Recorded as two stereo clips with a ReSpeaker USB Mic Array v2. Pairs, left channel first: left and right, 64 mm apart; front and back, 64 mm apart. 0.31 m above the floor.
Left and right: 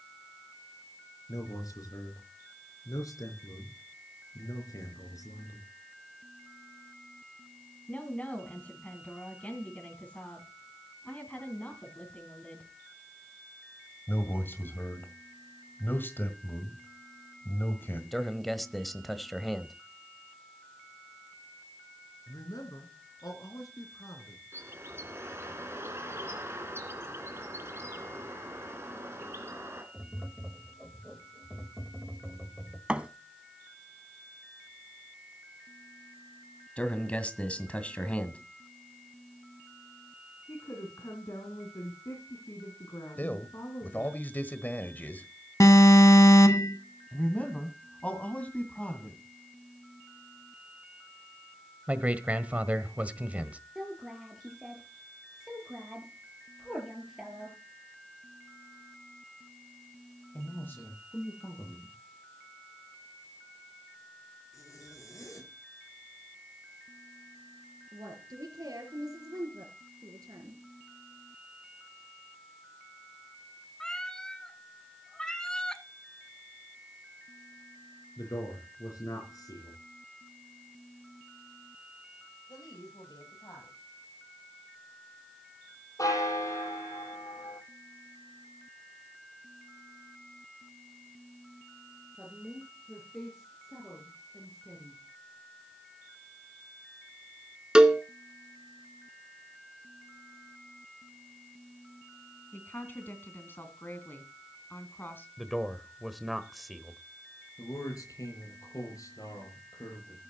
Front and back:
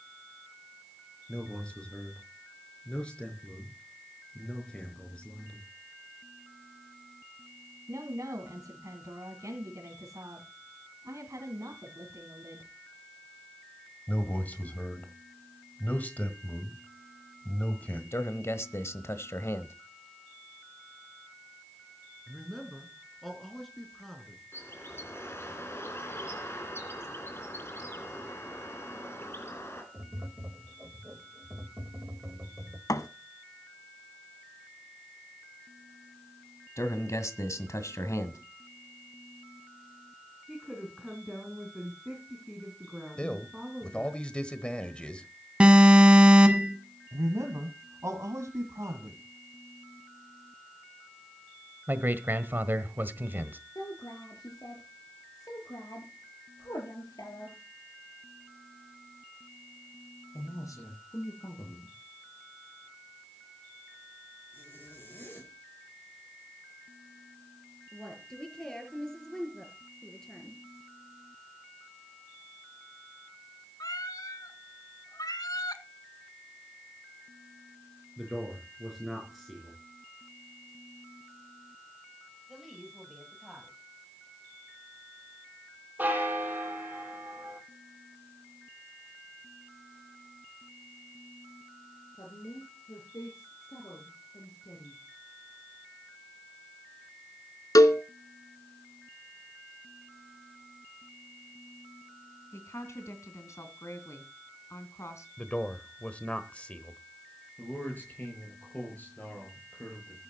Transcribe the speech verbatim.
No voice was heard, no step moved, no candle was lighted. No, no, answered Pandora, again beginning to sob. I have had enough of lifting the lid. No voice was heard, no step moved, no candle. Durham guessed this and touched her hand. And remember, I'll always be proud of it. Durham guessed this and touched her hand. He could have come down within fifty feet of the ground. Still, with all these disadvantages. And remember, I'll always be proud of it. My great-grandfather was convinced. So glad, he said. So glad. Poor young fellow. And now, sir, will you follow me? What do we care for Missus Winthrop? He returned. The door was not sealed. The leaves will be at the cottage. Suddenly, her face settled and steadied. He contradicted himself gravely, uncrossed. The door was not sealed. The words came in a cold snarl that curdled his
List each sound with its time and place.
1.3 s a man speaking: 75° left, 4.5 m
7.9 s a woman speaking: 155° left, 3 m
14.1 s a man speaking: 55° left, 2.0 m
18.1 s a man speaking: straight ahead, 1.2 m
22.3 s a man speaking: 90° left, 4 m
24.5 s a bird: 45° right, 2.5 m
29.9 s tapping: 165° right, 1.4 m
32.9 s a thud: 20° right, 0.8 m
36.8 s a man speaking: 25° left, 1.9 m
40.5 s a woman speaking: 95° left, 3.5 m
43.2 s a man speaking: 60° left, 1.3 m
45.6 s an alarm: 110° left, 1.5 m
47.1 s a man speaking: 155° left, 2 m
51.9 s a man speaking: 145° right, 1.3 m
53.8 s a woman speaking: 5° right, 7.5 m
60.3 s a man speaking: 35° left, 7.5 m
64.5 s a zipper: 60° left, 7 m
67.9 s a woman speaking: 80° right, 5 m
73.8 s a cat meowing: 10° left, 0.9 m
78.2 s a man speaking: 95° left, 4.5 m
82.5 s a woman speaking: 95° left, 8.5 m
86.0 s a bell: 120° left, 4.5 m
92.2 s a woman speaking: 10° left, 5 m
97.8 s a cowbell: 15° right, 1.1 m
102.5 s a woman speaking: 35° left, 2.5 m
105.4 s a man speaking: straight ahead, 1.1 m
107.6 s a man speaking: 65° left, 7 m